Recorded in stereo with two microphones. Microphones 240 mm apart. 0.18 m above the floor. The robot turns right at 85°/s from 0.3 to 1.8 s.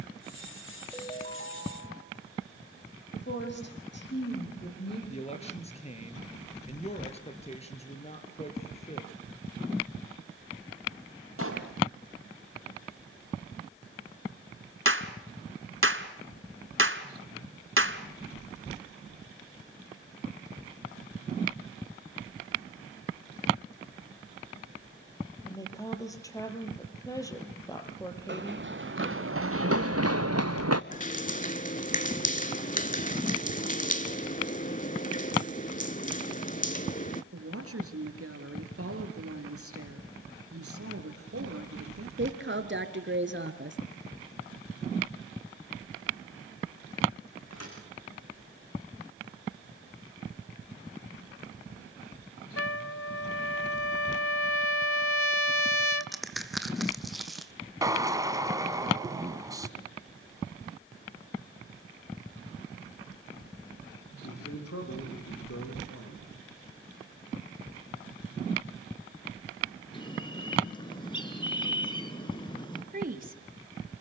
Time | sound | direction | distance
0.9 | a ringtone | 5° left | 3 m
3.1 | a woman speaking | 45° left (ahead or behind) | 8.5 m
5.1 | a man speaking | 25° left (ahead or behind) | 3.5 m
11.4 | a pop | 60° right (ahead or behind) | 5.5 m
14.8 | a clap | 55° right (ahead or behind) | 1.4 m
25.5 | a woman speaking | 15° left (ahead or behind) | 4 m
28.3 | running footsteps | 45° right (ahead or behind) | 2.5 m
30.9 | dripping | 30° left (ahead or behind) | 0.7 m
37.3 | a woman speaking | 65° right (ahead or behind) | 4 m
42.2 | a woman speaking | 50° right (ahead or behind) | 2.5 m
47.5 | a thud | 85° left | 7.5 m
52.6 | a trumpet | 60° left (ahead or behind) | 0.7 m
56.0 | a crack | centre (ahead or behind) | 1.4 m
57.8 | a drill | 15° right (ahead or behind) | 1.4 m
64.2 | a man speaking | 70° left (ahead or behind) | 8 m
69.9 | a bird | 20° left (ahead or behind) | 2 m
72.9 | a woman speaking | 35° right (ahead or behind) | 1.6 m